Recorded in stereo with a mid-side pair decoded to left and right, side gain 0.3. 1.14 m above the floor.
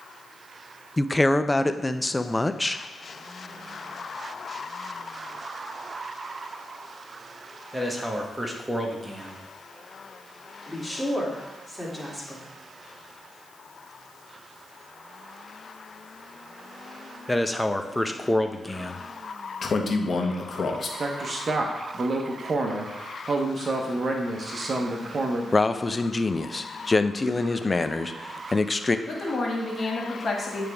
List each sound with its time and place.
1.0 s a woman speaking: 10° left, 0.5 m
7.7 s a man speaking: 20° right, 1.5 m
10.7 s a woman speaking: straight ahead, 3 m
17.3 s a man speaking: 5° left, 0.7 m
19.6 s a man speaking: 50° left, 1.3 m
21.0 s a man speaking: 55° right, 1.0 m
25.5 s a man speaking: 25° left, 0.6 m
29.1 s a woman speaking: 40° left, 2 m